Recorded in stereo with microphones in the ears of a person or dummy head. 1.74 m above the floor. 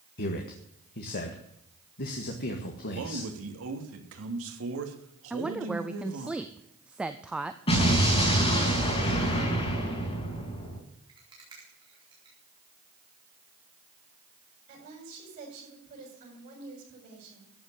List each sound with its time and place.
0.2 s a man speaking: 50° left (ahead or behind), 1.7 m
2.8 s a man speaking: 80° right, 3 m
5.3 s a woman speaking: 5° right (ahead or behind), 0.6 m
7.7 s an explosion: 30° left (ahead or behind), 4.5 m
11.1 s a rattle: 25° right (ahead or behind), 4 m
14.7 s a woman speaking: 40° right (ahead or behind), 8 m